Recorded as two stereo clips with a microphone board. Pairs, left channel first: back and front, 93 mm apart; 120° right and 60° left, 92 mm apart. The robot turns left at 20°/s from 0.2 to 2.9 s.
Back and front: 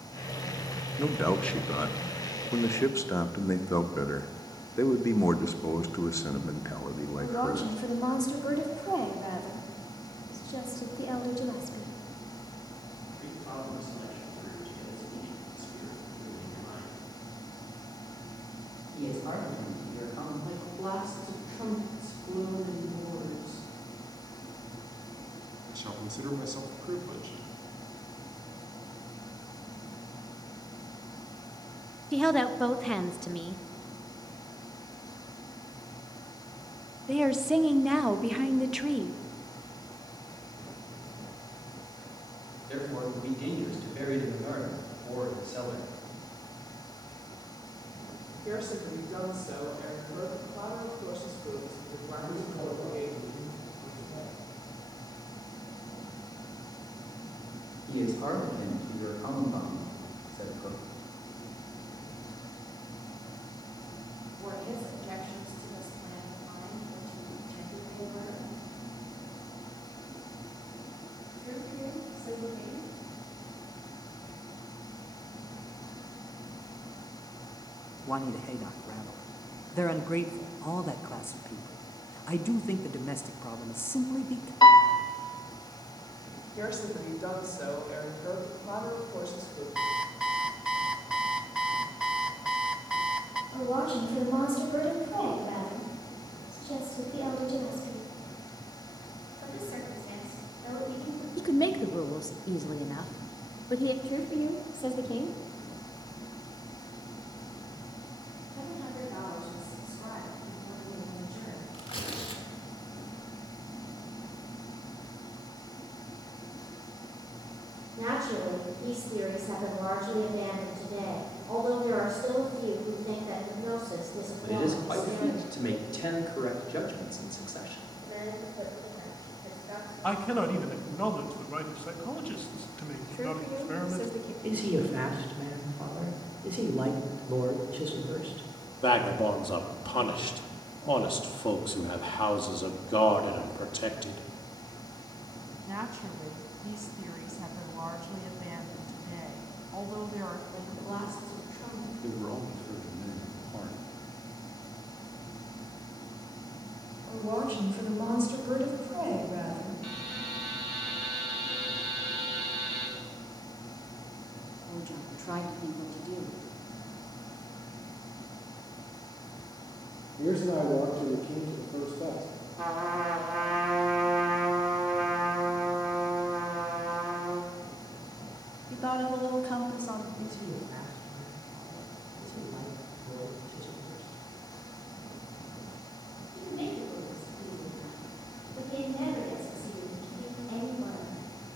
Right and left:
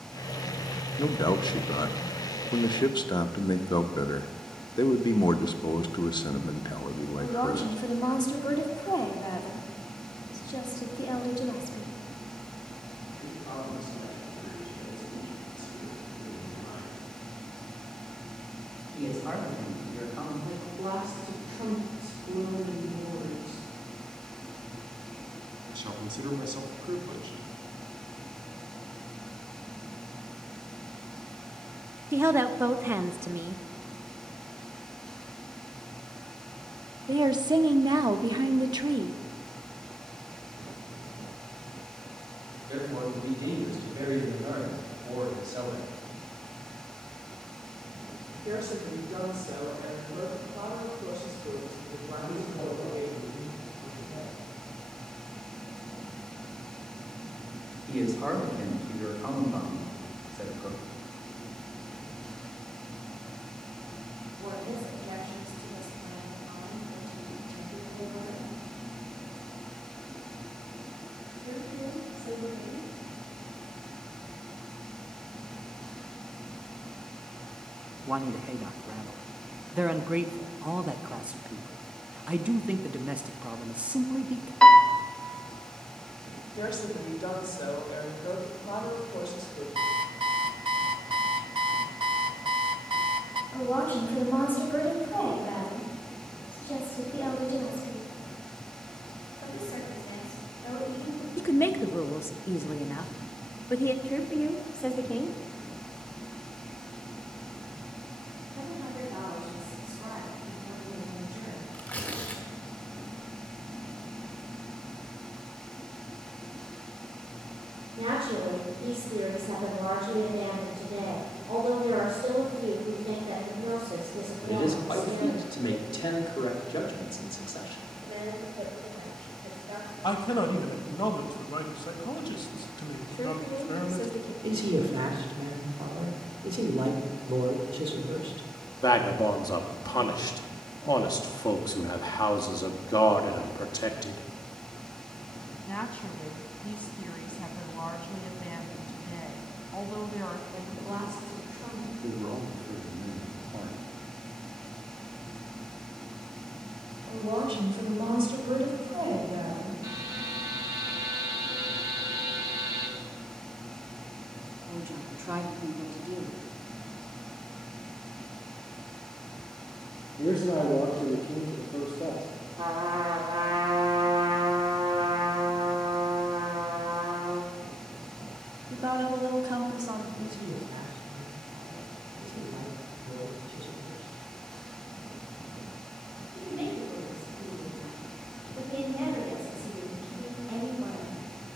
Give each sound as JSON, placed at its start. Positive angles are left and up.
{"t": 1.0, "sound": "a man speaking", "azimuth_deg": -95, "distance_m": 0.6}
{"t": 7.2, "sound": "a woman speaking", "azimuth_deg": -150, "distance_m": 1.2}
{"t": 13.2, "sound": "a man speaking", "azimuth_deg": -155, "distance_m": 4.5}
{"t": 18.9, "sound": "a man speaking", "azimuth_deg": 155, "distance_m": 3.5}
{"t": 20.4, "sound": "a woman speaking", "azimuth_deg": 80, "distance_m": 2.0}
{"t": 25.7, "sound": "a man speaking", "azimuth_deg": 40, "distance_m": 1.5}
{"t": 32.1, "sound": "a woman speaking", "azimuth_deg": 100, "distance_m": 0.5}
{"t": 37.1, "sound": "a woman speaking", "azimuth_deg": 85, "distance_m": 0.7}
{"t": 42.7, "sound": "a man speaking", "azimuth_deg": 100, "distance_m": 4.0}
{"t": 48.5, "sound": "a woman speaking", "azimuth_deg": 90, "distance_m": 1.9}
{"t": 52.2, "sound": "a man speaking", "azimuth_deg": -145, "distance_m": 5.5}
{"t": 57.9, "sound": "a man speaking", "azimuth_deg": 150, "distance_m": 2.5}
{"t": 64.4, "sound": "a woman speaking", "azimuth_deg": 70, "distance_m": 3.0}
{"t": 71.4, "sound": "a woman speaking", "azimuth_deg": 75, "distance_m": 4.0}
{"t": 78.1, "sound": "a man speaking", "azimuth_deg": 130, "distance_m": 0.5}
{"t": 84.6, "sound": "a piano", "azimuth_deg": 160, "distance_m": 1.1}
{"t": 86.6, "sound": "a woman speaking", "azimuth_deg": -135, "distance_m": 1.8}
{"t": 89.8, "sound": "an alarm clock", "azimuth_deg": 80, "distance_m": 0.6}
{"t": 93.5, "sound": "a woman speaking", "azimuth_deg": 170, "distance_m": 4.5}
{"t": 99.4, "sound": "a woman speaking", "azimuth_deg": -165, "distance_m": 3.5}
{"t": 101.4, "sound": "a woman speaking", "azimuth_deg": -170, "distance_m": 0.6}
{"t": 104.0, "sound": "a woman speaking", "azimuth_deg": 165, "distance_m": 0.9}
{"t": 108.5, "sound": "a woman speaking", "azimuth_deg": 115, "distance_m": 3.0}
{"t": 111.7, "sound": "tearing paper", "azimuth_deg": 165, "distance_m": 1.6}
{"t": 118.0, "sound": "a woman speaking", "azimuth_deg": 45, "distance_m": 2.5}
{"t": 124.4, "sound": "a man speaking", "azimuth_deg": -145, "distance_m": 1.8}
{"t": 128.0, "sound": "a woman speaking", "azimuth_deg": 50, "distance_m": 3.5}
{"t": 130.0, "sound": "a man speaking", "azimuth_deg": -110, "distance_m": 1.1}
{"t": 133.1, "sound": "a woman speaking", "azimuth_deg": -130, "distance_m": 1.3}
{"t": 134.4, "sound": "a man speaking", "azimuth_deg": 70, "distance_m": 1.8}
{"t": 138.8, "sound": "a man speaking", "azimuth_deg": -165, "distance_m": 1.0}
{"t": 145.7, "sound": "a woman speaking", "azimuth_deg": -65, "distance_m": 0.9}
{"t": 150.5, "sound": "a woman speaking", "azimuth_deg": 120, "distance_m": 3.0}
{"t": 152.0, "sound": "a man speaking", "azimuth_deg": 95, "distance_m": 1.3}
{"t": 157.1, "sound": "a woman speaking", "azimuth_deg": 65, "distance_m": 2.5}
{"t": 159.8, "sound": "a buzzer", "azimuth_deg": 105, "distance_m": 3.0}
{"t": 164.7, "sound": "a woman speaking", "azimuth_deg": 120, "distance_m": 1.6}
{"t": 170.2, "sound": "a man speaking", "azimuth_deg": -160, "distance_m": 1.3}
{"t": 172.6, "sound": "a trumpet", "azimuth_deg": 85, "distance_m": 2.0}
{"t": 178.7, "sound": "a woman speaking", "azimuth_deg": 105, "distance_m": 1.7}
{"t": 180.2, "sound": "a man speaking", "azimuth_deg": 55, "distance_m": 2.5}
{"t": 186.3, "sound": "a woman speaking", "azimuth_deg": 130, "distance_m": 4.0}